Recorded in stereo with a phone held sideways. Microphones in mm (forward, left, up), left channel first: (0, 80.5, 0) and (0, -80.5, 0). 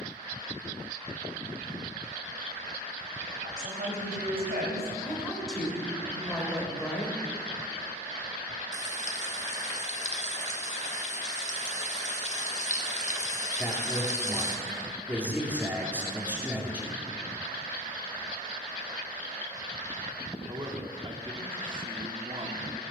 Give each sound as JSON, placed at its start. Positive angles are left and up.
{"t": 3.4, "sound": "a woman speaking", "side_deg": -75, "distance_m": 6.5}
{"t": 5.0, "sound": "a woman speaking", "side_deg": 5, "distance_m": 4.0}
{"t": 8.7, "sound": "frying", "side_deg": 45, "distance_m": 1.4}
{"t": 13.6, "sound": "a man speaking", "side_deg": -10, "distance_m": 2.5}
{"t": 20.5, "sound": "a man speaking", "side_deg": -35, "distance_m": 1.9}